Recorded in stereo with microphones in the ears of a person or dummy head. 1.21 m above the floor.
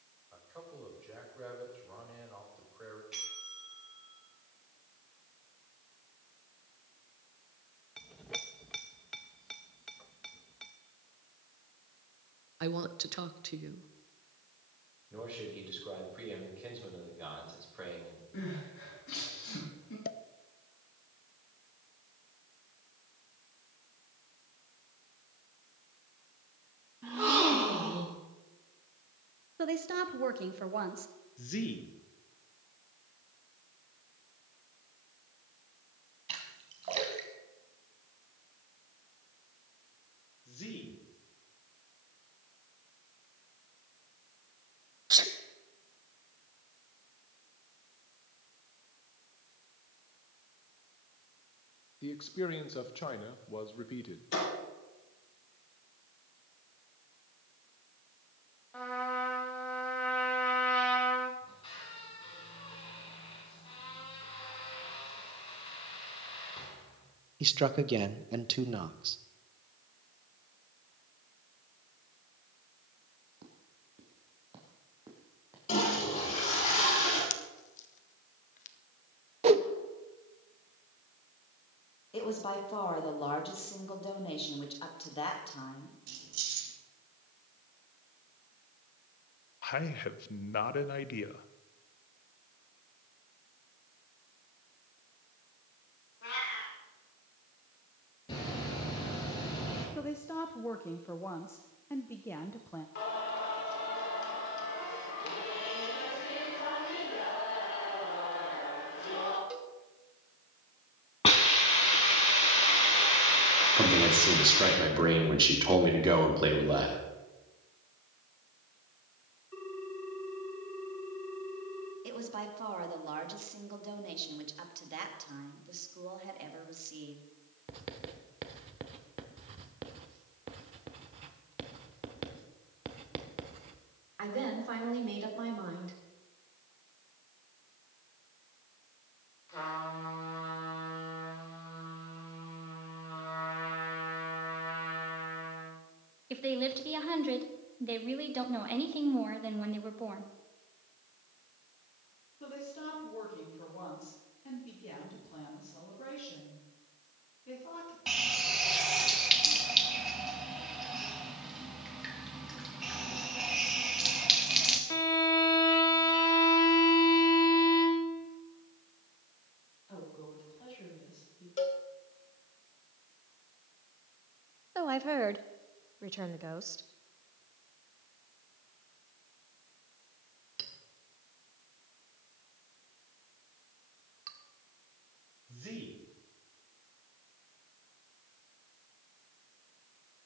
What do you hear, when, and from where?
0.3 s a man speaking: 10° right (ahead or behind), 6 m
3.1 s a bell: 5° right (ahead or behind), 5.5 m
8.0 s a clink: centre (ahead or behind), 0.5 m
12.6 s a woman speaking: 60° right (ahead or behind), 0.7 m
15.1 s a man speaking: 10° right (ahead or behind), 5.5 m
18.3 s crying: 75° left (ahead or behind), 8 m
20.1 s a pop: 45° left (ahead or behind), 0.6 m
27.0 s a gasp: 10° right (ahead or behind), 7 m
29.6 s a woman speaking: 50° right (ahead or behind), 1.0 m
31.4 s a man speaking: 40° left (ahead or behind), 1.3 m
36.3 s a splash: 35° right (ahead or behind), 2 m
40.5 s a man speaking: 35° left (ahead or behind), 3 m
45.1 s a sneeze: 25° right (ahead or behind), 0.8 m
52.0 s a man speaking: 30° left (ahead or behind), 0.9 m
54.3 s a thud: 65° left (ahead or behind), 7.5 m
58.7 s a trumpet: 5° left (ahead or behind), 1.5 m
61.4 s a squeak: 30° left (ahead or behind), 2.5 m
67.4 s a man speaking: 30° right (ahead or behind), 0.6 m
73.4 s footsteps: 55° right (ahead or behind), 2.5 m; by 75.6 s 15° right (ahead or behind), 3.5 m
75.7 s a toilet flushing: 45° left (ahead or behind), 7 m
77.3 s a pop: 45° left (ahead or behind), 1.1 m
79.4 s a whoosh: 35° right (ahead or behind), 0.8 m
82.1 s a woman speaking: 30° left (ahead or behind), 2.5 m
86.1 s keys jangling: 70° right (ahead or behind), 7 m
89.6 s a man speaking: 55° left (ahead or behind), 0.6 m
96.2 s a cat meowing: 70° left (ahead or behind), 8 m
98.3 s a bird: 30° left (ahead or behind), 4 m
100.0 s a woman speaking: 10° left (ahead or behind), 0.8 m
103.0 s singing: 65° left (ahead or behind), 3 m
109.5 s a cowbell: 5° right (ahead or behind), 1.2 m
111.2 s a hiss: 30° left (ahead or behind), 3 m
113.8 s a man speaking: 25° right (ahead or behind), 2.5 m
119.5 s a ringtone: 10° left (ahead or behind), 1.9 m
122.0 s a woman speaking: 45° right (ahead or behind), 2.5 m
127.7 s writing: 35° right (ahead or behind), 1.2 m
134.2 s a woman speaking: 60° right (ahead or behind), 4 m
139.5 s a trumpet: 20° left (ahead or behind), 6 m
146.3 s a woman speaking: 10° right (ahead or behind), 1.7 m
152.4 s a woman speaking: 40° left (ahead or behind), 8.5 m
158.1 s a running tap: centre (ahead or behind), 1.7 m
164.9 s a violin: 20° left (ahead or behind), 0.8 m
169.9 s a woman speaking: 30° left (ahead or behind), 9 m
171.6 s a cowbell: 40° left (ahead or behind), 1.3 m
174.8 s a woman speaking: 15° right (ahead or behind), 0.6 m
180.6 s a clink: 45° right (ahead or behind), 1.8 m
185.5 s a man speaking: 10° right (ahead or behind), 6.5 m